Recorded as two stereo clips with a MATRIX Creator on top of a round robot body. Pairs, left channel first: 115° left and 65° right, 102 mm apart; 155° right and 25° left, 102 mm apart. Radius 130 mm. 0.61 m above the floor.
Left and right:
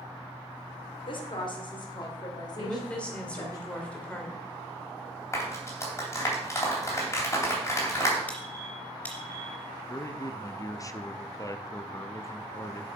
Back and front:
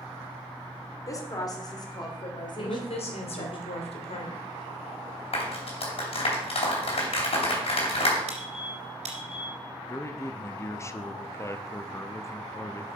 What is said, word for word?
This process is called fertilization. With this insect dwarf the primary. Very good, my dear sir, replied Parker, looking at Hardy.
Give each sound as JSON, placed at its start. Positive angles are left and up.
{"t": 1.1, "sound": "a woman speaking", "azimuth_deg": 145, "distance_m": 2.0}
{"t": 2.6, "sound": "a woman speaking", "azimuth_deg": -170, "distance_m": 2.5}
{"t": 5.3, "sound": "a clap", "azimuth_deg": 175, "distance_m": 3.5}
{"t": 8.3, "sound": "a squeak", "azimuth_deg": 40, "distance_m": 2.5}
{"t": 9.9, "sound": "a man speaking", "azimuth_deg": 155, "distance_m": 0.8}